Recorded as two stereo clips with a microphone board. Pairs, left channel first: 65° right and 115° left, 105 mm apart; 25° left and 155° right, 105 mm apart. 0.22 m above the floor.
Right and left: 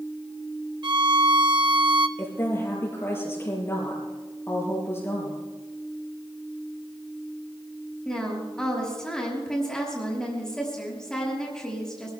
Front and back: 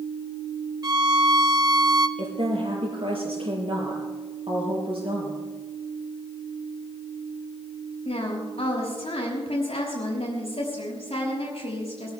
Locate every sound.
0.8 s a violin: 155° left, 0.6 m
2.2 s a woman speaking: 135° right, 5.5 m
8.1 s a woman speaking: 15° left, 5.5 m